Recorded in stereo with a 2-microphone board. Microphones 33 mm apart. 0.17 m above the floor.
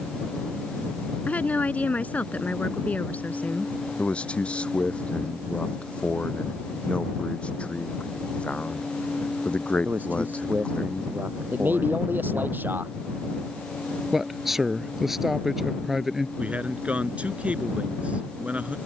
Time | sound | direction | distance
1.3 | a woman speaking | 50° left (ahead or behind) | ?
4.0 | a man speaking | 35° left (ahead or behind) | ?
9.8 | a man speaking | 60° right (ahead or behind) | ?
11.5 | a man speaking | 75° right (ahead or behind) | ?
14.1 | a man speaking | 10° right (ahead or behind) | ?
16.4 | a man speaking | 40° right (ahead or behind) | ?